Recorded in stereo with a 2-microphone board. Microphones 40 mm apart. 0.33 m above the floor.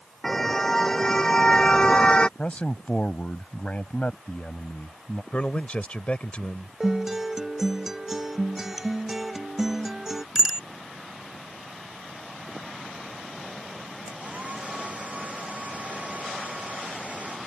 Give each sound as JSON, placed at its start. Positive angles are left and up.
{"t": 0.2, "sound": "a car horn", "side_deg": 10}
{"t": 2.4, "sound": "a man speaking", "side_deg": 35}
{"t": 5.3, "sound": "a man speaking", "side_deg": 35}
{"t": 6.8, "sound": "a guitar", "side_deg": -10}
{"t": 10.3, "sound": "a bicycle bell", "side_deg": -15}
{"t": 14.1, "sound": "a hair dryer", "side_deg": -30}